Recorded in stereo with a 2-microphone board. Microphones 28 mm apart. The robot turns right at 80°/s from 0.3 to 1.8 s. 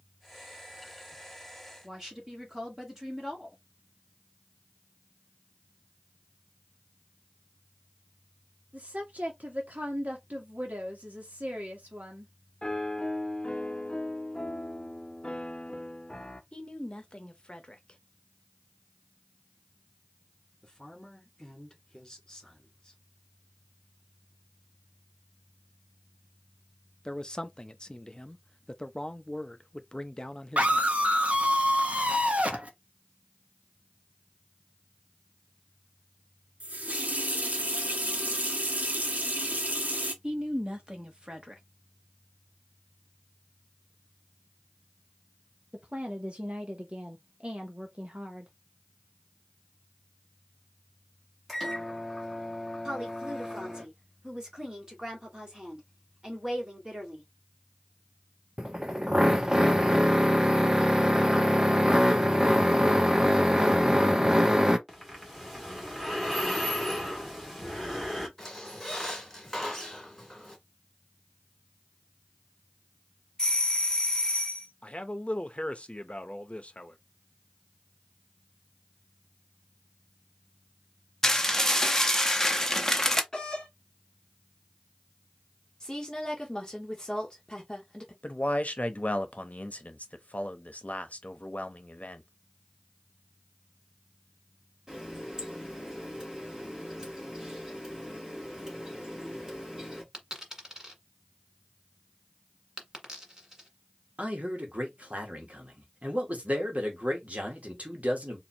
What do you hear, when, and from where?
1.8 s a woman speaking: 20° right (ahead or behind), 2 m
8.7 s a woman speaking: 70° right (ahead or behind), 1.1 m
12.6 s a piano: 30° left (ahead or behind), 0.7 m
16.5 s a woman speaking: 35° left (ahead or behind), 0.9 m
20.6 s a woman speaking: 20° left (ahead or behind), 2 m
27.1 s a man speaking: 25° left (ahead or behind), 0.5 m
30.6 s a scream: 55° right (ahead or behind), 1.1 m
36.6 s a running tap: 75° right (ahead or behind), 1.1 m
40.2 s a woman speaking: 35° right (ahead or behind), 1.2 m
45.7 s a woman speaking: 45° right (ahead or behind), 0.7 m
51.5 s a microwave: 5° right (ahead or behind), 1.5 m
52.9 s a woman speaking: 25° right (ahead or behind), 1.8 m
58.6 s a drill: 25° right (ahead or behind), 0.5 m
64.9 s breathing: 5° right (ahead or behind), 1.7 m
68.4 s a squeak: 5° left (ahead or behind), 2.5 m
73.4 s a doorbell: 20° left (ahead or behind), 0.7 m
74.8 s a man speaking: 45° left (ahead or behind), 0.7 m
81.2 s dishes clattering: 20° left (ahead or behind), 0.6 m
83.3 s a doorbell: 15° left (ahead or behind), 2.5 m
85.8 s a woman speaking: 20° left (ahead or behind), 1.0 m
88.2 s a man speaking: 60° left (ahead or behind), 0.8 m
94.9 s a running tap: 25° right (ahead or behind), 2 m
100.1 s a dropped coin: 20° right (ahead or behind), 1.4 m
104.2 s a man speaking: 60° right (ahead or behind), 1.3 m